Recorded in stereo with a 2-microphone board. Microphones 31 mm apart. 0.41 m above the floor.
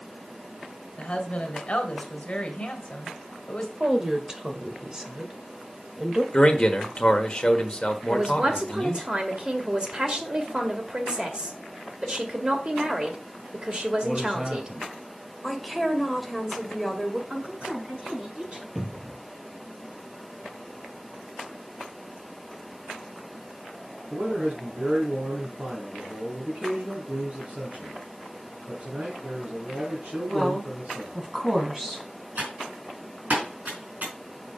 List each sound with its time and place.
1.0 s a woman speaking: 45° left (ahead or behind), 2 m
3.8 s a woman speaking: 20° right (ahead or behind), 1.5 m
6.3 s a man speaking: 25° left (ahead or behind), 1.3 m
8.1 s a man speaking: 35° right (ahead or behind), 1.8 m
14.0 s a man speaking: 40° right (ahead or behind), 6 m
15.4 s a woman speaking: centre (ahead or behind), 2 m
17.3 s a woman speaking: 35° right (ahead or behind), 4.5 m
18.8 s a cupboard door: 15° left (ahead or behind), 0.7 m
24.1 s a man speaking: 50° right (ahead or behind), 3.5 m
30.3 s a woman speaking: 15° right (ahead or behind), 2.5 m
32.4 s typing on a keyboard: 60° right (ahead or behind), 4 m